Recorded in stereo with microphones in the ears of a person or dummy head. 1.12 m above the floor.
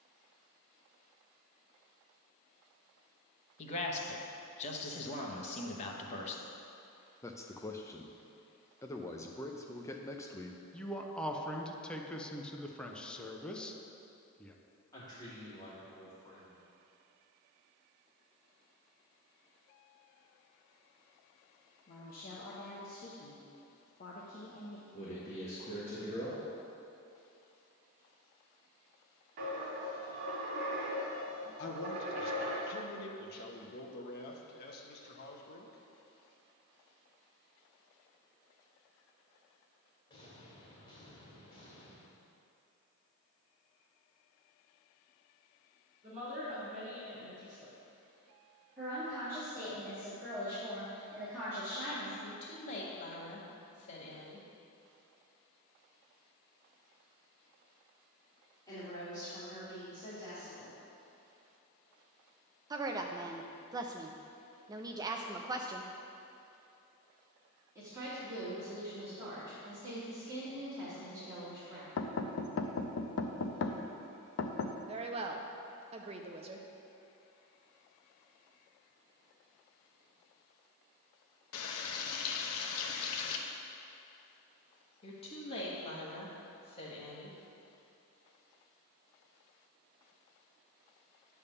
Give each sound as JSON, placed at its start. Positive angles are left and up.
{"t": 3.6, "sound": "a man speaking", "side_deg": 35, "distance_m": 0.9}
{"t": 7.2, "sound": "a man speaking", "side_deg": 15, "distance_m": 0.6}
{"t": 10.7, "sound": "a man speaking", "side_deg": 5, "distance_m": 0.6}
{"t": 14.9, "sound": "a man speaking", "side_deg": 20, "distance_m": 2.5}
{"t": 21.9, "sound": "a woman speaking", "side_deg": 40, "distance_m": 0.9}
{"t": 24.9, "sound": "a man speaking", "side_deg": 35, "distance_m": 1.5}
{"t": 29.4, "sound": "a dropped coin", "side_deg": -50, "distance_m": 1.4}
{"t": 31.6, "sound": "a man speaking", "side_deg": 65, "distance_m": 0.8}
{"t": 33.2, "sound": "a man speaking", "side_deg": 50, "distance_m": 0.9}
{"t": 40.1, "sound": "an explosion", "side_deg": 25, "distance_m": 2.5}
{"t": 46.0, "sound": "a woman speaking", "side_deg": -35, "distance_m": 3.0}
{"t": 48.8, "sound": "a woman speaking", "side_deg": -10, "distance_m": 3.0}
{"t": 52.2, "sound": "a woman speaking", "side_deg": 50, "distance_m": 1.7}
{"t": 58.7, "sound": "a woman speaking", "side_deg": 15, "distance_m": 2.5}
{"t": 62.7, "sound": "a woman speaking", "side_deg": -20, "distance_m": 0.6}
{"t": 67.8, "sound": "a woman speaking", "side_deg": -20, "distance_m": 2.0}
{"t": 72.0, "sound": "knocking", "side_deg": 60, "distance_m": 0.6}
{"t": 74.9, "sound": "a woman speaking", "side_deg": -30, "distance_m": 0.6}
{"t": 81.5, "sound": "a running tap", "side_deg": 75, "distance_m": 0.8}
{"t": 85.0, "sound": "a woman speaking", "side_deg": 25, "distance_m": 1.6}